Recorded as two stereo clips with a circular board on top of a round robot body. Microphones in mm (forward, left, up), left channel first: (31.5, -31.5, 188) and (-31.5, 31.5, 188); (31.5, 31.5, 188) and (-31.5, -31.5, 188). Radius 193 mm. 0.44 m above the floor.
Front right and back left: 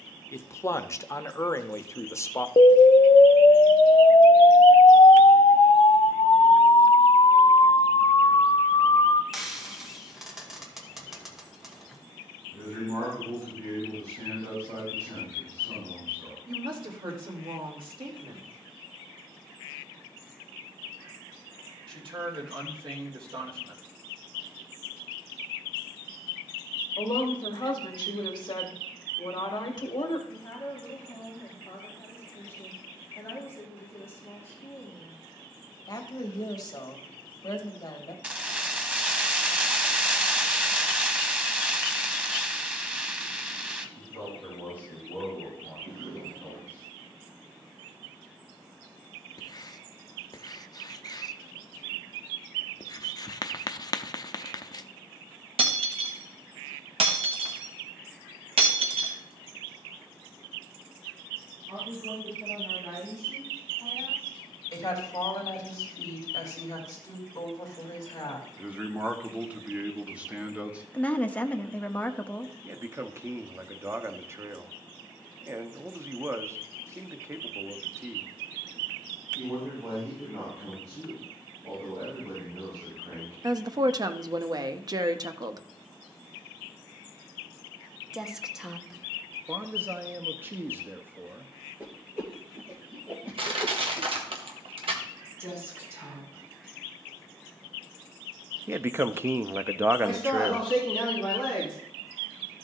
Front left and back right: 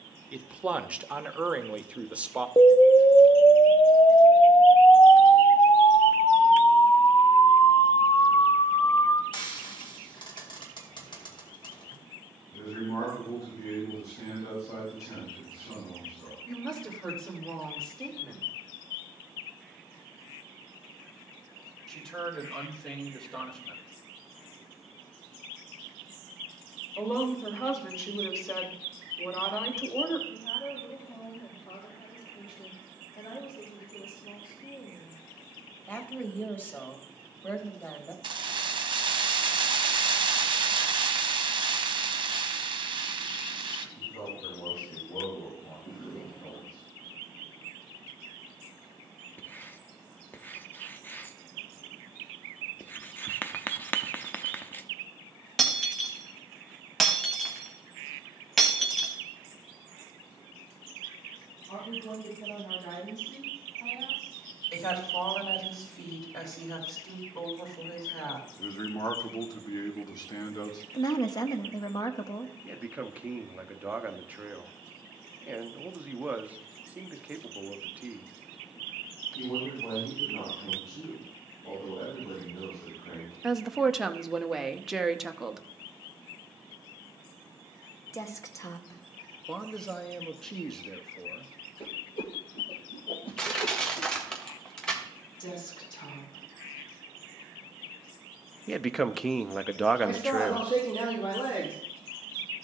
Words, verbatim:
It plunged unerringly through the spot. It is remarkable to be able to stand outside the tent with the sun won't start. You must have heard some wrong statement. She turned in unfeigned astonishment. Alone with her husband, she would have said, "What ought I to order?" We had our little home, and Father had his preaching, and I was able to get a small school here. After a year or so, Bergman got a better. He felt there was a woe upon human hearts. Aren't we going to put on our riding suit? I asked. It had fallen at his feet as he had stooped over for his hat. It is remarkable to be able to stand out. The man is eminently remarkable. He had become keen, like a dog on the trail. And, old as he was, seemed incapable of fatigue. He wondered why he did not faint too, although everybody knows that Craig... As the four chums went away, Jerry chuckled. Desktop. Fond as I am of cheese, therefore... Desktop. He had become keen, like a dog on I the trail. I saw it while shaking down to my legs.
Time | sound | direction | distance
0.3 | a man speaking | 70° right | 0.9 m
2.6 | an explosion | 5° right | 0.5 m
9.3 | frying | 50° left | 2 m
12.5 | a man speaking | 95° left | 6.5 m
16.5 | a woman speaking | 125° left | 3 m
21.9 | a man speaking | 125° left | 3 m
27.0 | a woman speaking | 10° right | 2 m
30.3 | a woman speaking | 15° left | 3 m
35.9 | a woman speaking | 20° right | 1.9 m
38.2 | keys jangling | 150° right | 1.2 m
44.0 | a man speaking | 60° left | 4 m
45.9 | a drawer | 85° left | 6 m
49.4 | writing | 20° right | 0.8 m
55.6 | breaking glass | 135° left | 1.4 m
61.7 | a woman speaking | 85° left | 6.5 m
64.7 | a woman speaking | 5° left | 3.5 m
68.6 | a man speaking | 65° left | 1.5 m
70.9 | a woman speaking | 25° left | 1.1 m
72.6 | a man speaking | 165° left | 1.1 m
79.3 | a man speaking | 95° left | 7 m
83.4 | a woman speaking | 140° left | 1.0 m
88.1 | a woman speaking | 55° left | 1.4 m
89.5 | a man speaking | 120° left | 1.1 m
91.8 | a whoosh | 65° left | 1.7 m
93.4 | crushing | 125° left | 1.6 m
95.4 | a woman speaking | 70° left | 6 m
98.7 | a man speaking | 130° left | 0.7 m
100.0 | a man speaking | 55° left | 5 m